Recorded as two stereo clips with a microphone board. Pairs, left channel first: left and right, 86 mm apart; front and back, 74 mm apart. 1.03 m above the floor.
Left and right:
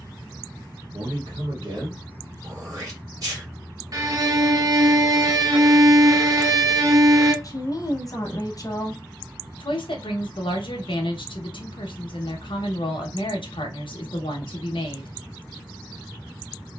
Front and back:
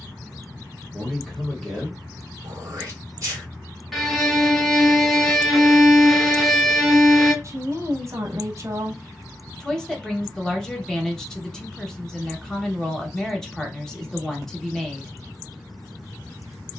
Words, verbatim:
Won't he come again? She means, Aunt Rachel. Choice that brings the larger advantage to the two persons in their common role of marriage partners is the one to be made.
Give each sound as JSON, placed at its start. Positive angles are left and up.
{"t": 0.9, "sound": "a man speaking", "azimuth_deg": -85, "distance_m": 1.7}
{"t": 2.4, "sound": "throat clearing", "azimuth_deg": -135, "distance_m": 1.4}
{"t": 3.9, "sound": "a violin", "azimuth_deg": -85, "distance_m": 0.7}
{"t": 7.4, "sound": "a woman speaking", "azimuth_deg": 135, "distance_m": 0.8}
{"t": 9.6, "sound": "a woman speaking", "azimuth_deg": 85, "distance_m": 0.7}